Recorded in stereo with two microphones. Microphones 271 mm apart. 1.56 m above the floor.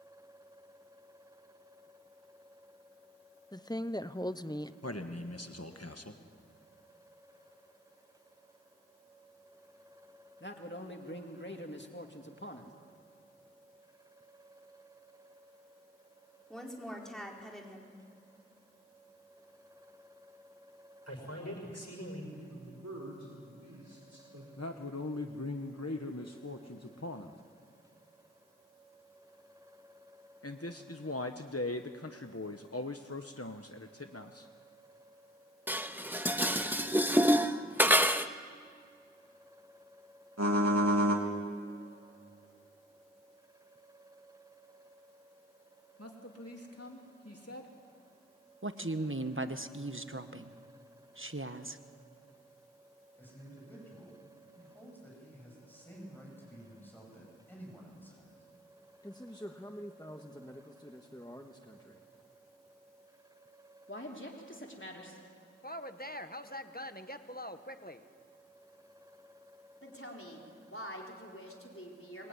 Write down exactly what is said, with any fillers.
The thing that holds me... Pardon me, Missus Oldcastle. That would only bring greater misfortunes upon us. Once more, Tad petted him. I find it exceedingly birds and beasts. That would only bring greater misfortunes upon us. And this is why today the country boys always throw stones at a titmouse. Must the police come? He said. What do you mean by this eavesdropping? She asked. As an individual, he holds that he has the same right to be himself that anyone else has. Consider how many thousands of medical students there are in this country. Why object to such matters? Forward there! How's that gun? And get below, quickly! Then tell me, why did you wish to leave me your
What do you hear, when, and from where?
3.5 s a woman speaking: 15° left (ahead or behind), 0.8 m
4.8 s a man speaking: 65° left (ahead or behind), 1.5 m
10.4 s a man speaking: 40° left (ahead or behind), 2 m
16.5 s a woman speaking: centre (ahead or behind), 4.5 m
21.1 s a man speaking: 65° left (ahead or behind), 6 m
22.4 s a man speaking: 85° right, 4.5 m
24.6 s a man speaking: 70° left (ahead or behind), 1.2 m
30.4 s a man speaking: 60° left (ahead or behind), 1.0 m
35.7 s dishes clattering: 5° right (ahead or behind), 0.8 m
40.4 s typing on a keyboard: 70° right (ahead or behind), 2.5 m
46.0 s a man speaking: 60° left (ahead or behind), 3.5 m
48.6 s a woman speaking: 50° right (ahead or behind), 1.1 m
53.2 s a man speaking: 5° left (ahead or behind), 9 m
59.0 s a man speaking: 15° left (ahead or behind), 1.3 m
63.9 s a woman speaking: 45° left (ahead or behind), 3 m
65.6 s a woman speaking: 35° left (ahead or behind), 1.4 m
69.8 s a woman speaking: 50° left (ahead or behind), 4 m